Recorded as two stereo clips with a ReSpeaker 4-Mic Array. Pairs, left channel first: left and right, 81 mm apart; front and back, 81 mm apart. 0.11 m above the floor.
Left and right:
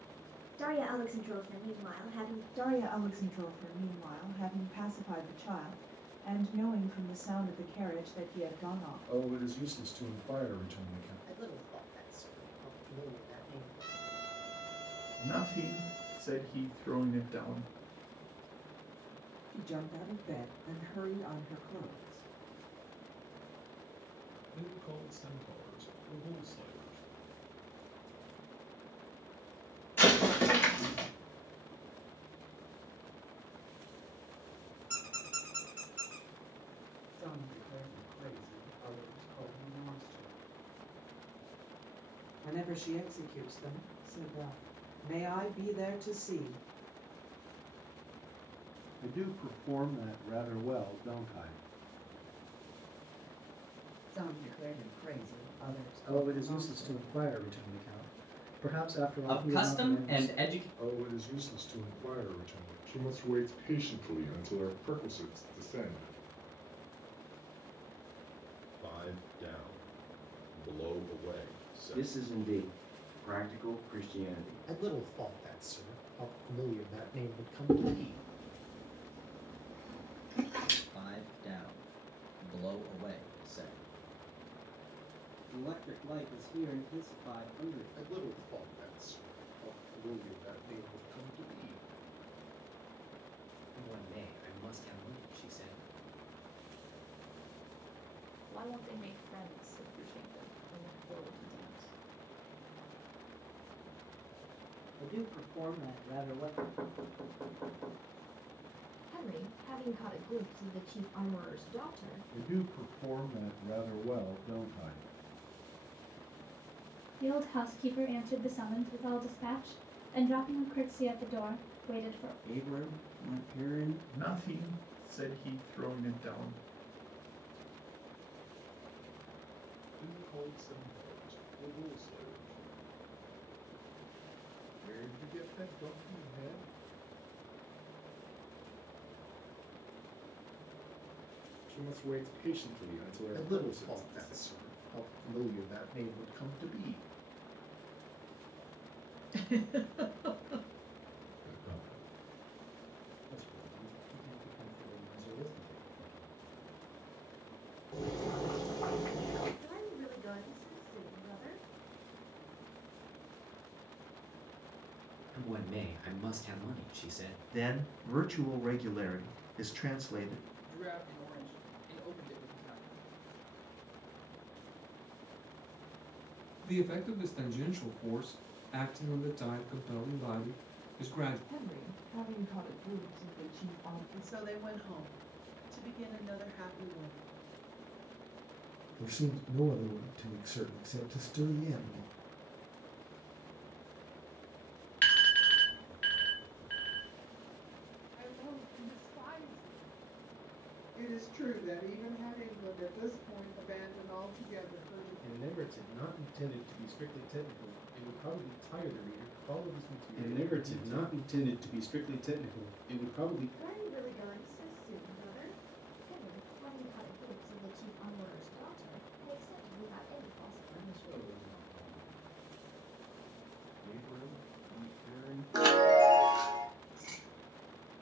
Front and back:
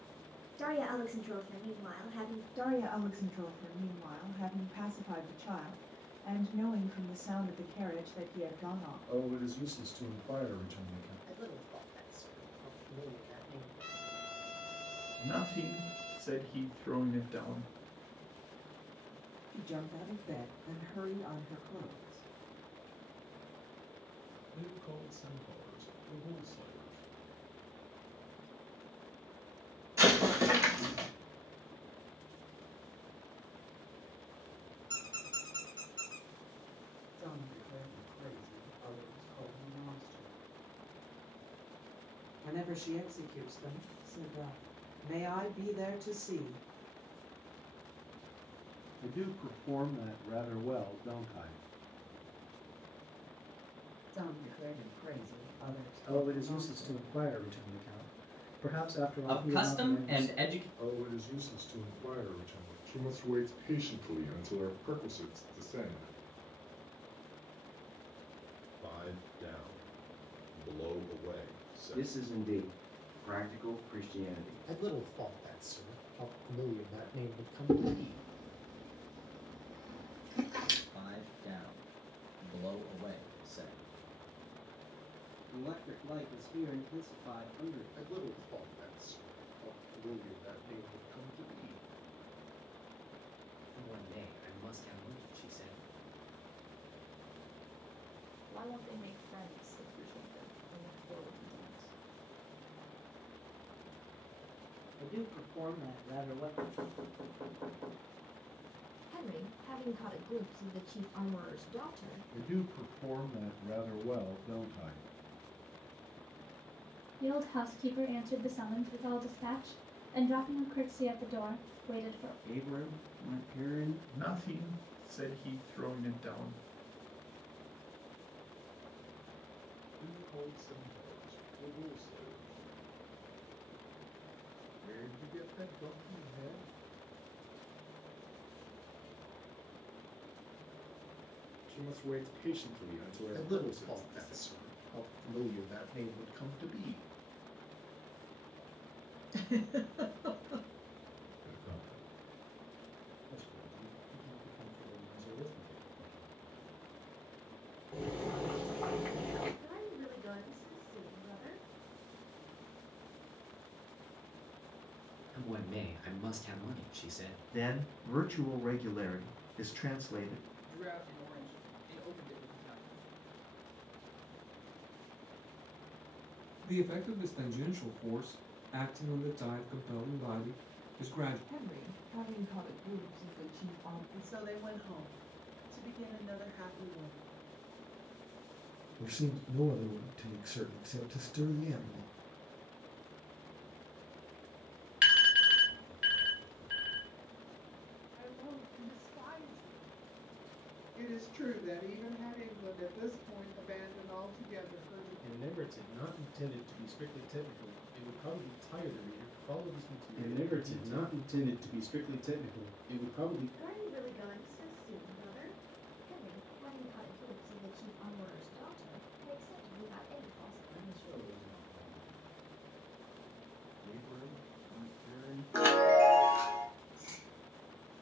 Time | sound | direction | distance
0.6 | a woman speaking | 100° right | 1.1 m
2.5 | a woman speaking | 170° left | 1.9 m
9.1 | a man speaking | 155° right | 2.5 m
11.3 | a man speaking | 125° right | 1.2 m
13.8 | a trumpet | 75° left | 1.4 m
15.2 | a man speaking | 75° left | 1.4 m
19.5 | a woman speaking | 165° left | 2 m
24.5 | a man speaking | 175° right | 2.5 m
30.0 | an explosion | 145° left | 1.2 m
34.9 | a squeak | 160° right | 1.3 m
37.2 | a woman speaking | 165° right | 2 m
42.4 | a woman speaking | 145° left | 2.0 m
49.0 | a man speaking | 20° right | 1.3 m
54.1 | a woman speaking | 170° left | 1.5 m
56.1 | a man speaking | 45° right | 1.4 m
59.3 | a man speaking | 125° left | 1.9 m
60.8 | a man speaking | 155° right | 2.0 m
62.9 | a man speaking | 145° left | 1.8 m
68.8 | a man speaking | 145° left | 2.0 m
71.9 | a man speaking | 150° right | 1.6 m
74.7 | a man speaking | straight behind | 2 m
77.7 | chewing | 145° right | 0.9 m
80.9 | a man speaking | 165° left | 1.4 m
85.5 | a man speaking | 140° right | 2 m
88.0 | a man speaking | 135° right | 1.3 m
93.7 | a man speaking | 140° right | 1.5 m
98.5 | a woman speaking | 160° right | 1.4 m
105.0 | a man speaking | 135° right | 1.2 m
106.6 | knocking | 155° right | 2 m
109.1 | a woman speaking | 65° left | 1.0 m
112.3 | a man speaking | 75° left | 2.0 m
117.2 | a woman speaking | 145° left | 2 m
122.5 | a man speaking | 120° left | 2 m
124.1 | a man speaking | 75° left | 1.3 m
130.0 | a man speaking | 150° left | 2.5 m
134.8 | a man speaking | 135° left | 1.2 m
141.7 | a man speaking | 115° right | 1.2 m
143.3 | a man speaking | 75° left | 1.3 m
149.3 | a giggle | 155° right | 0.9 m
151.4 | laughter | 175° left | 1.6 m
153.3 | a man speaking | 130° left | 1.9 m
157.9 | boiling | 110° left | 1.2 m
159.6 | a woman speaking | 150° left | 1.4 m
165.3 | a man speaking | 105° right | 1.2 m
167.5 | a man speaking | 15° right | 1.1 m
170.7 | a man speaking | 135° left | 1.3 m
176.6 | a man speaking | 175° right | 1.8 m
181.5 | a woman speaking | 165° left | 1.7 m
184.1 | a woman speaking | 165° right | 1.2 m
189.0 | a man speaking | 110° right | 1.6 m
195.0 | an alarm | 120° left | 1.5 m
198.2 | a woman speaking | 160° left | 2.0 m
201.0 | a woman speaking | 80° left | 1.6 m
205.2 | a man speaking | 70° left | 1.1 m
210.2 | a man speaking | straight behind | 2 m
213.6 | a woman speaking | 120° left | 1.8 m
216.1 | a woman speaking | 80° left | 1.9 m
220.7 | a man speaking | 105° left | 1.8 m
223.8 | a man speaking | 135° left | 1.1 m
225.5 | a chime | 120° right | 1.0 m
227.0 | a crack | 160° right | 1.7 m